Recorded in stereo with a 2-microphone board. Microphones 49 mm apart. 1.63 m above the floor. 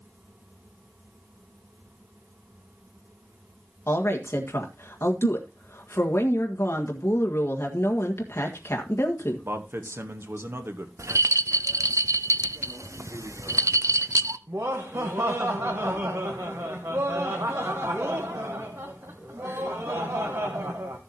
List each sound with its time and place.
3.9 s a woman speaking: 60° left (ahead or behind), 1.7 m
9.4 s a man speaking: 50° right (ahead or behind), 1.1 m
11.0 s a rattle: 80° right, 0.6 m
14.5 s laughter: 65° right (ahead or behind), 1.1 m